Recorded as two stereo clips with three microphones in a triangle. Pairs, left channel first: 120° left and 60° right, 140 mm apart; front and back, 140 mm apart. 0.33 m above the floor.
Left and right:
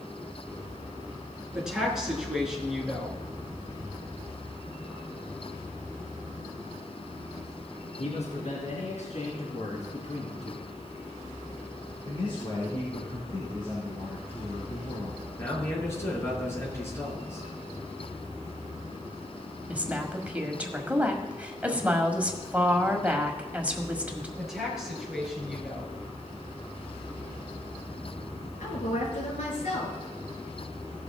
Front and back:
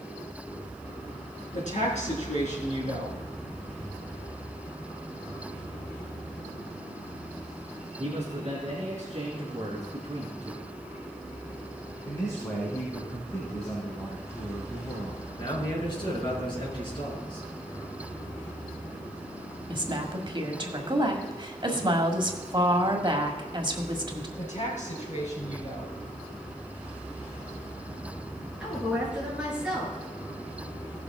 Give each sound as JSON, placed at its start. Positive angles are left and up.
{"t": 1.5, "sound": "a woman speaking", "azimuth_deg": 25, "distance_m": 4.5}
{"t": 8.0, "sound": "a man speaking", "azimuth_deg": 140, "distance_m": 2.5}
{"t": 12.1, "sound": "a man speaking", "azimuth_deg": 70, "distance_m": 3.0}
{"t": 15.4, "sound": "a man speaking", "azimuth_deg": 50, "distance_m": 5.0}
{"t": 19.7, "sound": "a woman speaking", "azimuth_deg": -140, "distance_m": 1.7}
{"t": 24.4, "sound": "a woman speaking", "azimuth_deg": 30, "distance_m": 5.0}
{"t": 28.6, "sound": "a woman speaking", "azimuth_deg": 95, "distance_m": 6.0}